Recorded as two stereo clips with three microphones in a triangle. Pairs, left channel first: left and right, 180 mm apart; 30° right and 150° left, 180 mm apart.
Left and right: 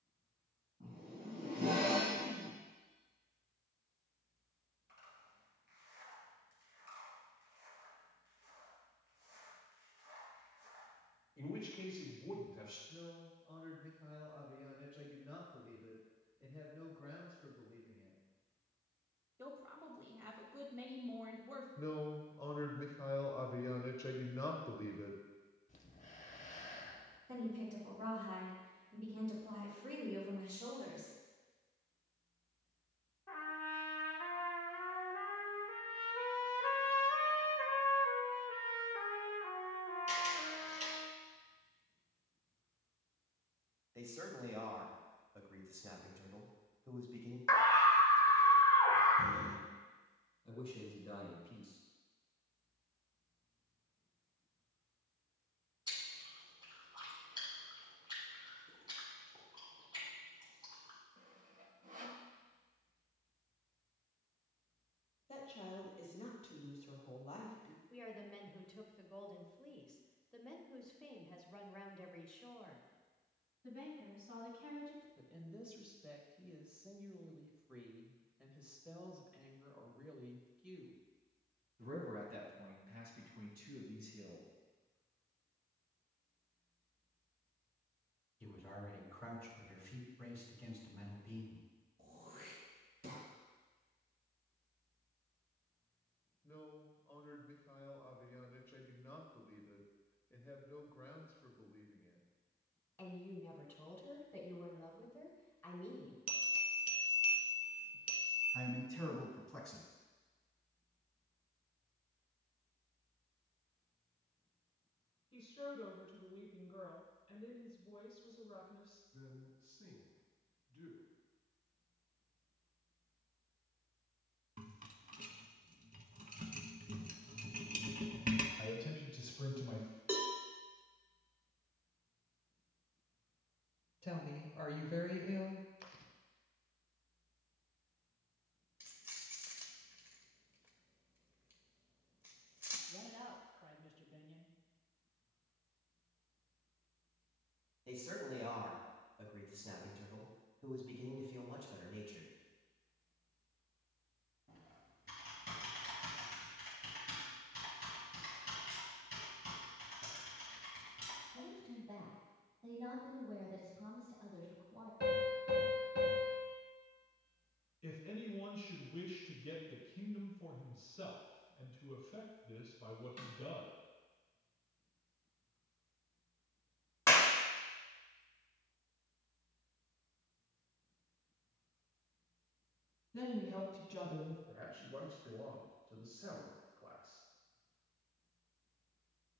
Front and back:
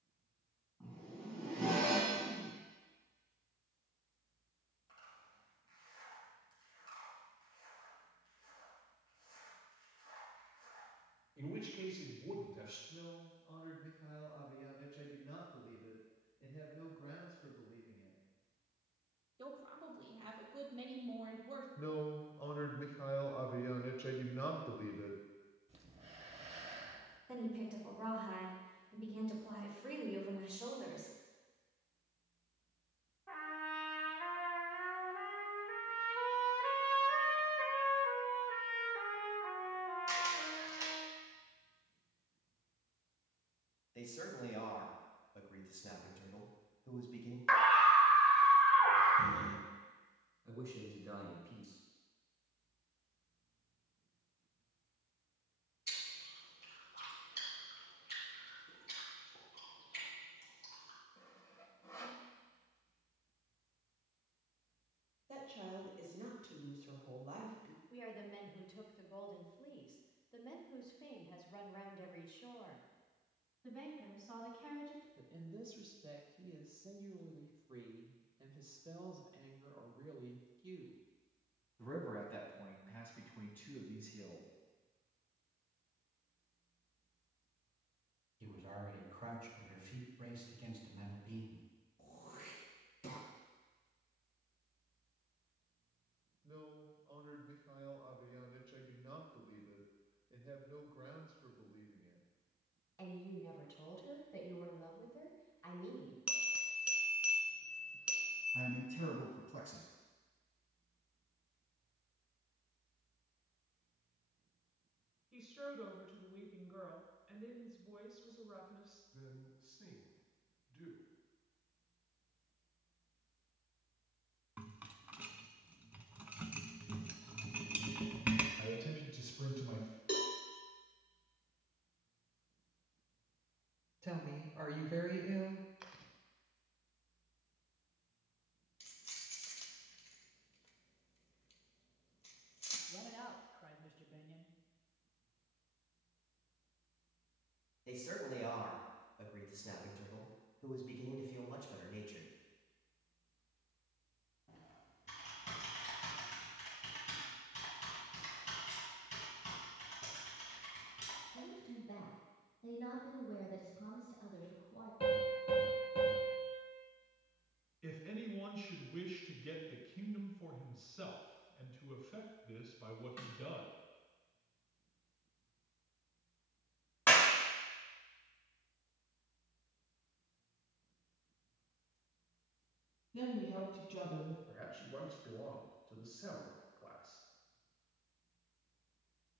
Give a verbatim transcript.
In which case it wouldn't have s No, honored Mikhail Averyanich, I do not believe it, and have no grounds for believing it. You'll probably have a good many more dwarf No, honored Mikhail Averyanich, I do not believe it. Then he picked up a rawhide and began to ply it freely over my shoulders. They certainly are, agreed the snapping turtle, who was beginning. I wish I could die in peace. That child is not to lose her whole life. We are the men who took the golden fleece, the men whose fame has run round every shore. The banker saw the carriage of... But in this respect he is singularly free, and his spells of anger are really few. The river at that point passed between two of these hills. He was already crouched with her feet braced against a metal beam. No, honored Mikhail Averyanich, I do not believe it, and have no grounds for believing it. And you never told her that you were in love with her? I mean... I am in terrible perplexity. He strode over to the weeping girl, and in his voice was a roughness. Then sing. Do. I attempted to sprint to my f- Tell me, are you very ill? Run it out, cried Mister Benyon. They certainly are, agreed the snapping turtle, who was beginning to feel much better natured. So much time back, had he not been aware that his promise to others required... If anyone should wish to get the kingdom for himself, and to effect this by what he does... Then we helped each other. Perhaps you once belonged to the samurai class.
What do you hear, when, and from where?
0.8 s a zipper: 110° right, 3 m
4.9 s a zipper: 95° right, 1.9 m
11.4 s a man speaking: 125° left, 1.4 m
12.9 s a man speaking: 10° right, 1.5 m
19.4 s a woman speaking: 160° right, 1.3 m
21.8 s a man speaking: 30° left, 0.9 m
25.7 s breathing: 115° left, 0.7 m
27.3 s a woman speaking: 125° right, 3 m
33.3 s a trumpet: 35° left, 0.9 m
40.1 s a camera shutter: 140° right, 1.4 m
44.0 s a man speaking: 20° right, 1.3 m
47.5 s a scream: 50° left, 0.9 m
50.5 s a man speaking: 95° left, 1.6 m
55.9 s chewing: 30° right, 2 m
61.2 s sawing: 100° right, 0.7 m
65.3 s a woman speaking: 125° left, 1.3 m
67.9 s a woman speaking: 5° left, 0.9 m
73.6 s a woman speaking: 110° right, 2.5 m
75.2 s a woman speaking: 170° right, 1.1 m
81.8 s a man speaking: 110° right, 2 m
88.4 s a man speaking: 170° left, 1.6 m
92.0 s throat clearing: 65° right, 1.5 m
96.4 s a man speaking: 150° left, 1.0 m
103.0 s a woman speaking: 20° left, 1.5 m
106.3 s a bell: 125° right, 0.9 m
108.5 s a man speaking: 5° left, 1.8 m
115.3 s a woman speaking: 65° left, 1.4 m
119.1 s a man speaking: 125° right, 2.5 m
124.6 s a rattle: 130° right, 0.5 m
128.6 s a man speaking: 145° left, 1.5 m
130.1 s a cowbell: 10° right, 1.2 m
134.0 s a woman speaking: 90° left, 1.0 m
135.8 s chewing: 65° left, 0.8 m
138.8 s keys jangling: 20° right, 0.7 m
142.9 s a man speaking: 135° right, 1.4 m
147.9 s a man speaking: 40° right, 1.9 m
154.5 s typing on a keyboard: 75° right, 2.5 m
161.3 s a woman speaking: 35° right, 2 m
165.0 s a piano: 85° right, 1.9 m
167.8 s a man speaking: 55° left, 1.5 m
173.2 s a snare drum: 100° right, 1.5 m
177.1 s a clap: 35° left, 0.8 m
183.1 s a woman speaking: 5° left, 1.7 m
184.5 s a man speaking: 110° right, 1.3 m